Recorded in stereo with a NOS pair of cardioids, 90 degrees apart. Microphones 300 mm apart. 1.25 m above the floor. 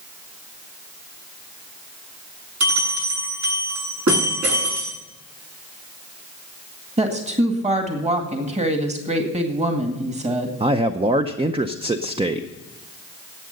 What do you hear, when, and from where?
2.6 s a bell: 65° right, 8 m
7.0 s a woman speaking: 20° right, 2 m
10.6 s a man speaking: 20° right, 0.6 m